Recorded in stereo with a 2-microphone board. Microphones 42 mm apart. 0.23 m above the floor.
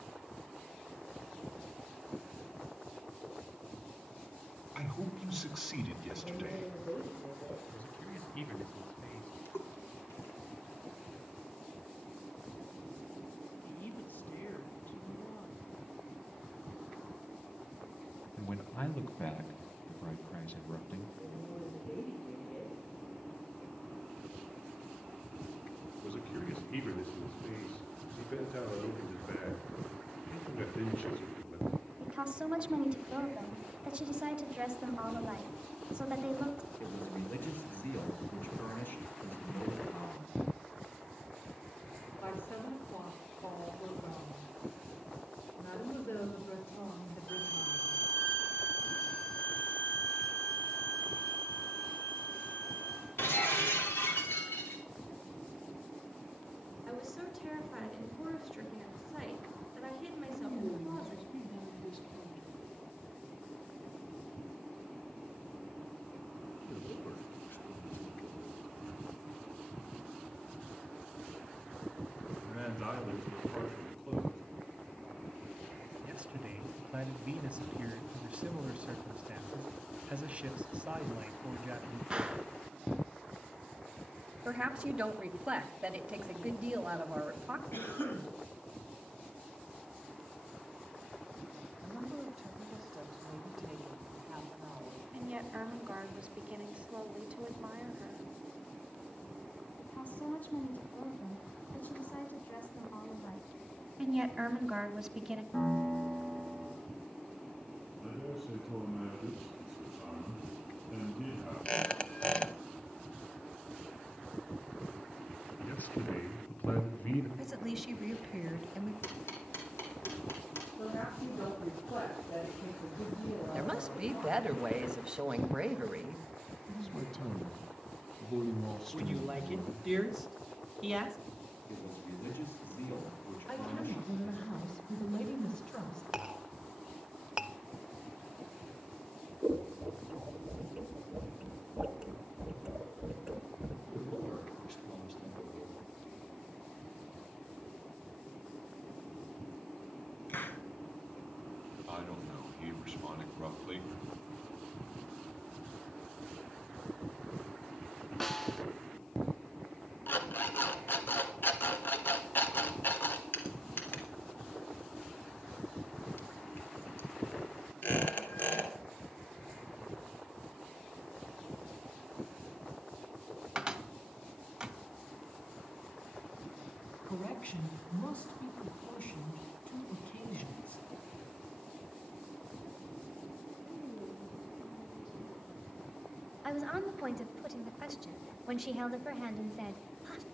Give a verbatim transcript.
I hope you succeeded yesterday. There's a curious eagerness in his face. He even stared into the eyes. And when I look back, the bride cries, interrupting, there was a curious eagerness in his face. He bent down and opened his bag, taking a thin chisel from it. It cost so much money to clothe them that she decided to dress them all alike, so that they looked... It was religious zeal which furnished his knitted arms. By seven o'clock, all were gone. Mademoiselle Le Breton had retired. I was so terrified and horror-stricken at the sight that I hid myself in the closet. Just behind this counter. Good Lord, exclaimed Sniffles with a cry. The man's eyelids were partially closed. Yesterday, the planet Venus appeared under similar circumstances as a ship's sidelight or Japanese. Perhaps you don't reflect that it takes a good deal out of our pockets. A number of technical steps may be taken in half an hour. And yet Ermengarde was beginning slowly to admire her. It cost so much money to clothe them that she decided to dress them all alike. And yet Ermengarde was beginning... I dare say Ptolemy did see Sir Simon, and did have... Yesterday, the planet Venus... Presently she reappeared, and we... Perhaps you don't reflect that it takes a good deal out. There must be better ways of showing bravery. What is my time like? Avoiding all streams. Would you like it, dearest? He asked. It was religious zeal which I cannot live in a house where the lady mistrusts. Good Lord, exclaimed Snifflewood. I don't know, he responded gruffly. Correction must be proportioned to occasions. There were ladies just behind this counter. I was on the point of putting the question when she held up her hand and said, "Hush!"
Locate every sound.
4.8 s a man speaking: centre (ahead or behind), 2 m
6.2 s a woman speaking: 40° left (ahead or behind), 5.5 m
7.7 s a man speaking: 35° left (ahead or behind), 1.9 m
9.4 s a splash: 85° left, 3 m
13.6 s a woman speaking: 50° left (ahead or behind), 2 m
18.4 s a man speaking: 40° left (ahead or behind), 1.4 m
21.1 s a woman speaking: 25° left (ahead or behind), 5 m
26.0 s a man speaking: 35° left (ahead or behind), 3.5 m
32.0 s a woman speaking: 25° right (ahead or behind), 1.4 m
36.8 s a man speaking: 60° left (ahead or behind), 4.5 m
42.2 s a woman speaking: 65° left (ahead or behind), 3.5 m
47.3 s a violin: 45° left (ahead or behind), 4 m
53.2 s breaking glass: 80° left, 3.5 m
56.9 s a woman speaking: centre (ahead or behind), 3 m
60.3 s a woman speaking: 20° left (ahead or behind), 5.5 m
66.6 s a man speaking: 65° left (ahead or behind), 2.5 m
72.5 s a man speaking: 10° left (ahead or behind), 3 m
76.0 s a man speaking: 30° right (ahead or behind), 1.1 m
82.1 s a gunshot: 20° right (ahead or behind), 0.7 m
84.5 s a woman speaking: 25° right (ahead or behind), 1.3 m
87.7 s a cough: 70° left (ahead or behind), 5 m
91.8 s a woman speaking: centre (ahead or behind), 1.5 m
95.1 s a woman speaking: 30° right (ahead or behind), 1.5 m
99.8 s a woman speaking: 45° left (ahead or behind), 2 m
104.0 s a woman speaking: 10° right (ahead or behind), 1.3 m
105.5 s a piano: 20° left (ahead or behind), 4 m
108.0 s a man speaking: centre (ahead or behind), 6.5 m
111.7 s a squeak: 30° left (ahead or behind), 0.8 m
115.6 s a man speaking: 50° left (ahead or behind), 3 m
117.4 s a woman speaking: 5° right (ahead or behind), 1.0 m
119.0 s ticking: 85° left, 3.5 m
120.8 s a woman speaking: 75° left (ahead or behind), 5 m
123.5 s a woman speaking: 20° right (ahead or behind), 1.0 m
126.7 s a man speaking: 10° left (ahead or behind), 1.4 m
128.9 s a woman speaking: centre (ahead or behind), 2 m
131.7 s a man speaking: 75° left (ahead or behind), 5.5 m
133.5 s a woman speaking: 25° left (ahead or behind), 1.8 m
136.1 s a clink: 15° right (ahead or behind), 0.6 m
139.4 s scissors: 20° right (ahead or behind), 1.0 m
143.9 s a man speaking: 20° left (ahead or behind), 7 m
150.3 s a hiss: 60° left (ahead or behind), 1.1 m
151.9 s a man speaking: 10° right (ahead or behind), 1.7 m
158.2 s a snare drum: 5° left (ahead or behind), 0.5 m
160.1 s an alarm clock: 65° left (ahead or behind), 1.5 m
163.3 s crushing: 70° left (ahead or behind), 3 m
167.8 s a squeak: 55° left (ahead or behind), 2 m
173.6 s a cupboard door: 15° right (ahead or behind), 1.0 m
177.1 s a man speaking: 40° left (ahead or behind), 2.5 m
183.6 s a woman speaking: 20° left (ahead or behind), 4.5 m
186.4 s a woman speaking: centre (ahead or behind), 1.1 m